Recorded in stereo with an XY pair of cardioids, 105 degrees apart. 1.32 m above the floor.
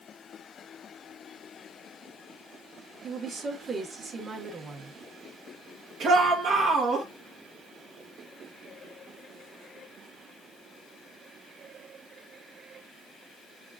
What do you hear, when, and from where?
3.0 s a woman speaking: 35° right, 1.6 m
6.0 s a shout: 60° right, 1.1 m